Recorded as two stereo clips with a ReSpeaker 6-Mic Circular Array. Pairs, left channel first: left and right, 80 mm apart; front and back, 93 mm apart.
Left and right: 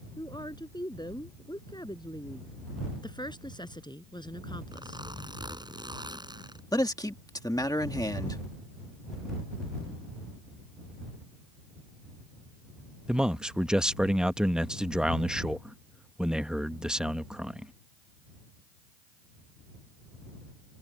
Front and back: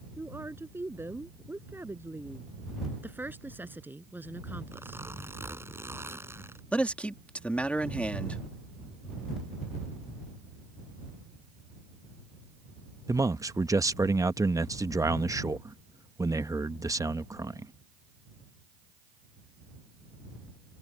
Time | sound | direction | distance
0.2 | a woman speaking | 115° left | ?
3.0 | a woman speaking | 110° left | ?
4.7 | a zipper | 115° right | ?
6.7 | a man speaking | 75° left | ?
13.1 | a man speaking | 165° right | ?